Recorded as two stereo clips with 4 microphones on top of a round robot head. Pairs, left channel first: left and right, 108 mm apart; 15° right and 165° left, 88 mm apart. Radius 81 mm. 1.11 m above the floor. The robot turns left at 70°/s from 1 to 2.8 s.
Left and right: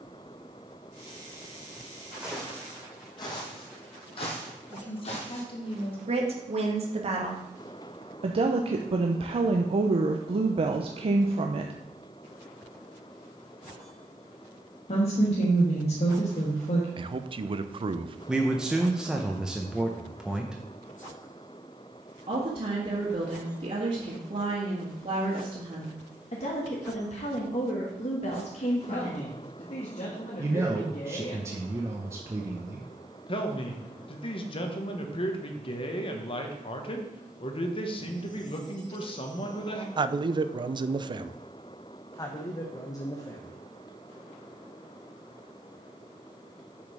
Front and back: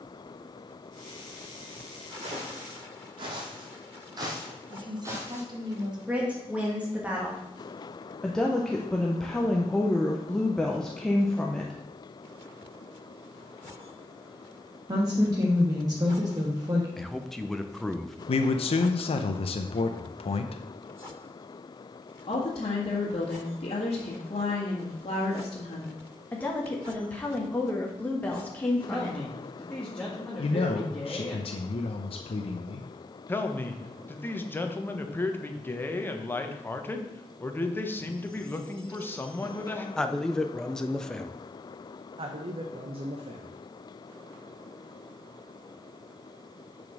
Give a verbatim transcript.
Grit wins the battle. A delicate but impelling odor of bluebells came from it. Constantine remains focused on the foot. I hoped you would approve. We would soon settle this important point. All the time they were building, the others came flying in with flower dust and honey. A delicate but impelling odor of bluebells came from it. These gentlemen you know, she continued almost pleadingly. Tell me, did these gentlemen appear to be gay and light-hearted, or did they seem to be looking for someone with a... I believe it runs in the family. I believe it runs in the family.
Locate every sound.
2.2 s footsteps: 170° right, 3 m; by 5.4 s 105° left, 2 m
4.7 s a woman speaking: 130° left, 2 m
6.1 s a woman speaking: 115° right, 2 m
8.2 s a woman speaking: 95° right, 0.7 m
14.9 s a woman speaking: 120° left, 1.5 m
17.0 s a man speaking: 100° right, 0.7 m
18.3 s a man speaking: 5° right, 0.7 m
22.3 s a woman speaking: 50° right, 1.9 m
26.3 s a woman speaking: 60° left, 1.3 m
28.9 s a man speaking: 65° left, 1.8 m
30.4 s a man speaking: 25° right, 0.7 m
33.3 s a man speaking: 50° left, 1.2 m
40.0 s a man speaking: 90° right, 0.6 m
42.2 s a man speaking: 150° left, 0.8 m